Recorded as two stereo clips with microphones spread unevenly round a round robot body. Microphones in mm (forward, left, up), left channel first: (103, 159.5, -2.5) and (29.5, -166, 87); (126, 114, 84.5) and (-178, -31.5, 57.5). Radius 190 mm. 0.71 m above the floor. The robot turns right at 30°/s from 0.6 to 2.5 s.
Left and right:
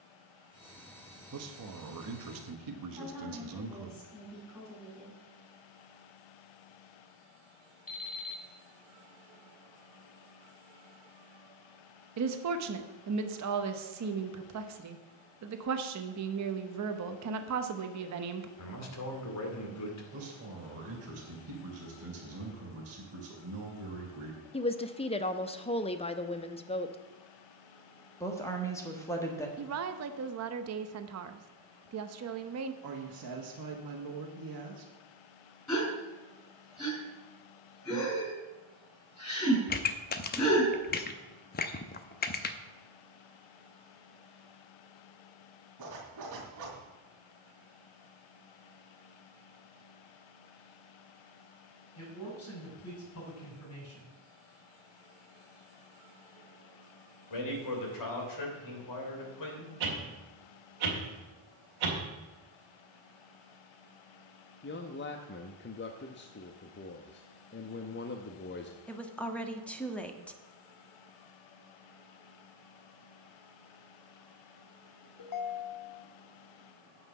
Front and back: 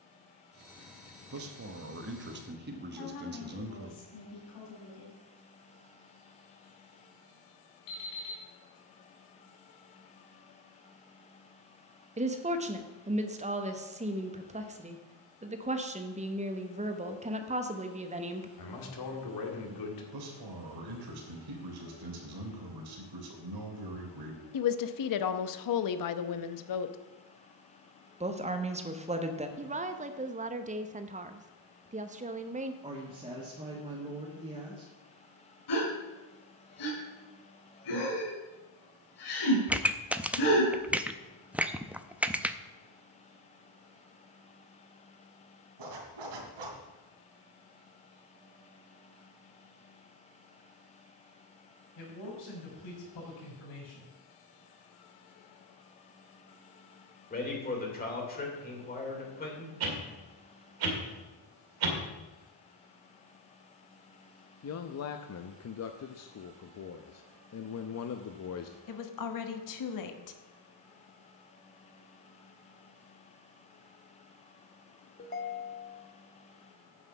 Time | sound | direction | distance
1.3 | a man speaking | 150° right | 1.2 m
2.9 | a woman speaking | 55° left | 5 m
7.9 | an alarm clock | 10° left | 5.5 m
12.2 | a woman speaking | 115° right | 1.0 m
18.6 | a man speaking | 50° left | 2 m
20.1 | a man speaking | 160° right | 3 m
24.5 | a woman speaking | 20° left | 0.7 m
28.2 | a woman speaking | 145° left | 1.3 m
29.6 | a woman speaking | 125° right | 0.7 m
32.8 | a woman speaking | 90° right | 1.6 m
35.7 | a gasp | 5° right | 4.5 m
39.7 | a pop | 125° left | 0.6 m
45.8 | a zipper | 145° right | 3 m
52.0 | a man speaking | 35° left | 5.5 m
57.3 | a man speaking | 90° left | 3 m
59.8 | a whoosh | 135° right | 2.5 m
64.6 | a man speaking | 60° left | 0.7 m
68.9 | a woman speaking | straight ahead | 1.2 m
75.2 | a ringtone | 90° left | 1.1 m